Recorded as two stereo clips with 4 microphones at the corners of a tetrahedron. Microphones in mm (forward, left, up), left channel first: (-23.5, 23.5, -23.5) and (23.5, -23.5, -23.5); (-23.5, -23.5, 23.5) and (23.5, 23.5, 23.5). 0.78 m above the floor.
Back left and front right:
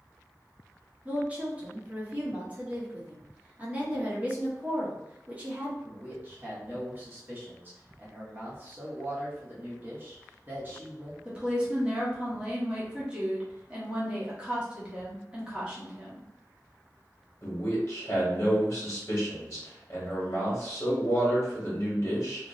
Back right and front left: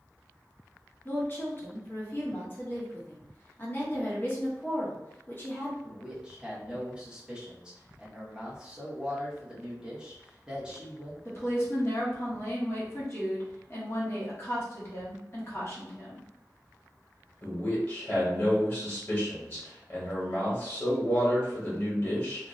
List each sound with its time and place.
1.1 s a woman speaking: 100° right, 0.9 m
5.8 s a man speaking: 20° right, 0.9 m
11.2 s a woman speaking: 110° right, 0.9 m
17.4 s a man speaking: straight behind, 1.1 m